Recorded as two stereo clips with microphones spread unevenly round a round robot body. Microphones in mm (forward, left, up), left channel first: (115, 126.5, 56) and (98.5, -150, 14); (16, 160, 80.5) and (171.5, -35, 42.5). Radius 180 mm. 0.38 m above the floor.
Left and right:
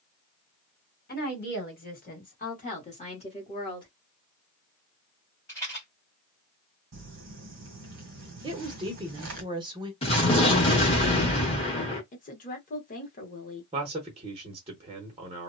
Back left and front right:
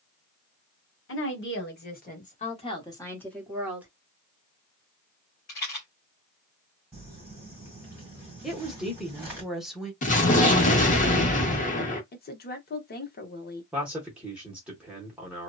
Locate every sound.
1.1 s a woman speaking: 140° left, 1.6 m; by 3.9 s 10° left, 1.4 m
5.5 s a rattle: 170° left, 1.6 m
6.9 s crumpling: 130° right, 1.3 m
8.4 s a woman speaking: 120° right, 0.8 m
10.0 s an explosion: 145° left, 1.1 m
12.1 s a woman speaking: 130° left, 0.9 m
13.7 s a man speaking: 115° right, 0.9 m